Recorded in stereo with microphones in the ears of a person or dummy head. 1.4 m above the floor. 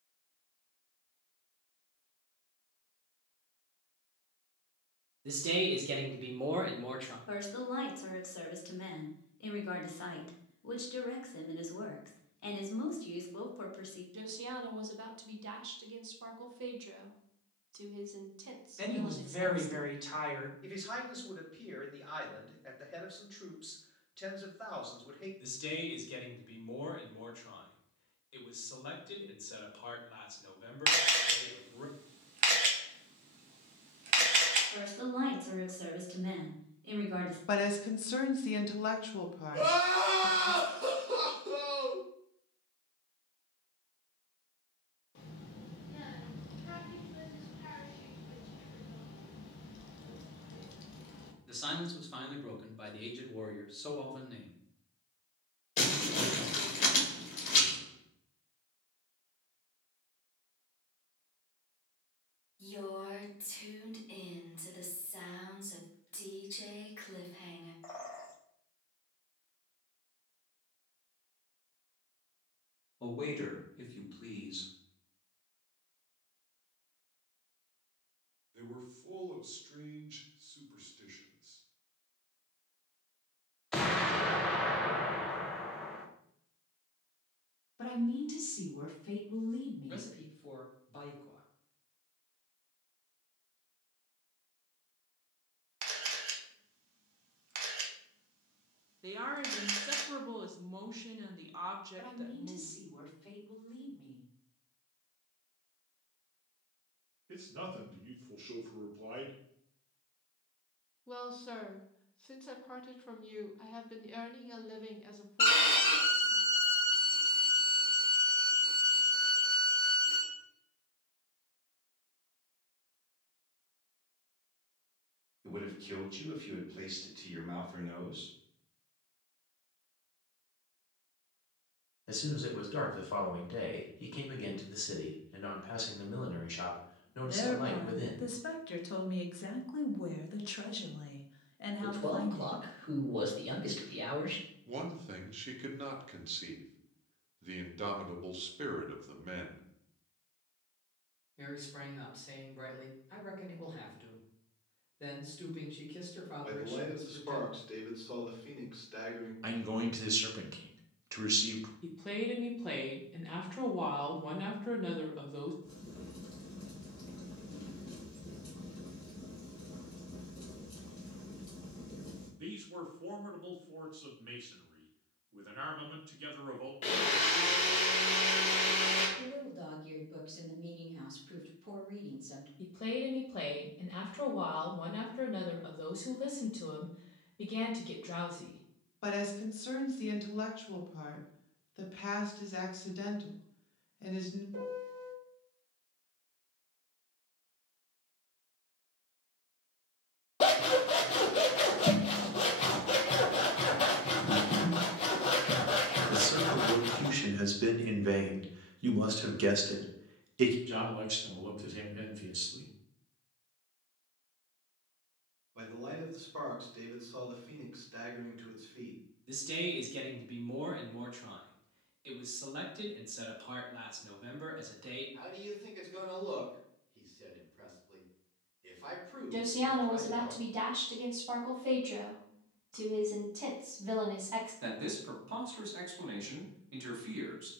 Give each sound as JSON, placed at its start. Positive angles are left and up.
{"t": 5.2, "sound": "a man speaking", "side_deg": -85, "distance_m": 0.7}
{"t": 7.3, "sound": "a woman speaking", "side_deg": 70, "distance_m": 0.9}
{"t": 14.1, "sound": "a woman speaking", "side_deg": -70, "distance_m": 0.8}
{"t": 18.8, "sound": "a woman speaking", "side_deg": 0, "distance_m": 2.0}
{"t": 20.6, "sound": "a man speaking", "side_deg": 0, "distance_m": 1.5}
{"t": 25.4, "sound": "a man speaking", "side_deg": 70, "distance_m": 1.0}
{"t": 30.9, "sound": "a camera shutter", "side_deg": -35, "distance_m": 0.5}
{"t": 34.7, "sound": "a woman speaking", "side_deg": -50, "distance_m": 1.5}
{"t": 37.5, "sound": "a woman speaking", "side_deg": 50, "distance_m": 0.5}
{"t": 39.5, "sound": "crying", "side_deg": -60, "distance_m": 2.0}
{"t": 45.1, "sound": "a child speaking", "side_deg": 55, "distance_m": 0.8}
{"t": 51.5, "sound": "a man speaking", "side_deg": 0, "distance_m": 1.0}
{"t": 55.8, "sound": "crumpling", "side_deg": 40, "distance_m": 1.3}
{"t": 62.6, "sound": "a woman speaking", "side_deg": 15, "distance_m": 2.0}
{"t": 67.8, "sound": "a bird", "side_deg": 20, "distance_m": 0.7}
{"t": 73.0, "sound": "a man speaking", "side_deg": 30, "distance_m": 1.1}
{"t": 78.5, "sound": "a man speaking", "side_deg": -60, "distance_m": 1.6}
{"t": 83.7, "sound": "an explosion", "side_deg": 0, "distance_m": 0.6}
{"t": 87.8, "sound": "a woman speaking", "side_deg": 70, "distance_m": 1.0}
{"t": 89.9, "sound": "a man speaking", "side_deg": 30, "distance_m": 1.6}
{"t": 95.8, "sound": "a camera shutter", "side_deg": -85, "distance_m": 0.7}
{"t": 99.0, "sound": "a woman speaking", "side_deg": -20, "distance_m": 0.6}
{"t": 102.0, "sound": "a woman speaking", "side_deg": -5, "distance_m": 2.0}
{"t": 107.3, "sound": "a man speaking", "side_deg": -80, "distance_m": 1.0}
{"t": 111.1, "sound": "a woman speaking", "side_deg": 5, "distance_m": 0.6}
{"t": 115.4, "sound": "a violin", "side_deg": 25, "distance_m": 2.0}
{"t": 125.4, "sound": "a man speaking", "side_deg": -25, "distance_m": 1.8}
{"t": 132.1, "sound": "a man speaking", "side_deg": 75, "distance_m": 1.2}
{"t": 137.2, "sound": "a woman speaking", "side_deg": 60, "distance_m": 0.7}
{"t": 141.8, "sound": "a man speaking", "side_deg": -50, "distance_m": 1.9}
{"t": 144.7, "sound": "a man speaking", "side_deg": -35, "distance_m": 0.7}
{"t": 151.4, "sound": "a man speaking", "side_deg": 10, "distance_m": 1.9}
{"t": 156.4, "sound": "a man speaking", "side_deg": 0, "distance_m": 2.0}
{"t": 159.4, "sound": "a man speaking", "side_deg": -15, "distance_m": 0.6}
{"t": 161.8, "sound": "a woman speaking", "side_deg": 0, "distance_m": 0.8}
{"t": 165.6, "sound": "a crack", "side_deg": 20, "distance_m": 1.8}
{"t": 172.4, "sound": "a man speaking", "side_deg": -75, "distance_m": 1.1}
{"t": 176.8, "sound": "a blender", "side_deg": 30, "distance_m": 0.5}
{"t": 179.2, "sound": "a woman speaking", "side_deg": -45, "distance_m": 1.5}
{"t": 182.6, "sound": "a woman speaking", "side_deg": 35, "distance_m": 0.7}
{"t": 189.0, "sound": "a woman speaking", "side_deg": 60, "distance_m": 1.0}
{"t": 194.5, "sound": "a piano", "side_deg": -65, "distance_m": 0.7}
{"t": 200.4, "sound": "scissors", "side_deg": 35, "distance_m": 0.5}
{"t": 206.1, "sound": "a man speaking", "side_deg": -80, "distance_m": 0.8}
{"t": 210.7, "sound": "a man speaking", "side_deg": -75, "distance_m": 1.3}
{"t": 215.6, "sound": "a man speaking", "side_deg": -70, "distance_m": 1.6}
{"t": 219.3, "sound": "a man speaking", "side_deg": -80, "distance_m": 1.5}
{"t": 225.1, "sound": "a man speaking", "side_deg": -70, "distance_m": 1.8}
{"t": 229.3, "sound": "a woman speaking", "side_deg": -30, "distance_m": 1.0}
{"t": 234.6, "sound": "a man speaking", "side_deg": -70, "distance_m": 1.1}